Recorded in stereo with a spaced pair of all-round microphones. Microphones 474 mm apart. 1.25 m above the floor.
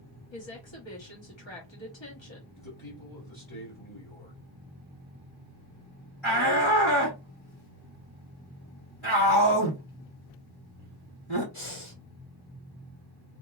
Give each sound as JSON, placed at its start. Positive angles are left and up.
{"t": 0.3, "sound": "a woman speaking", "side_deg": 65, "distance_m": 1.3}
{"t": 2.6, "sound": "a man speaking", "side_deg": 75, "distance_m": 1.7}
{"t": 6.2, "sound": "a shout", "side_deg": 75, "distance_m": 1.6}
{"t": 11.5, "sound": "breathing", "side_deg": 35, "distance_m": 1.4}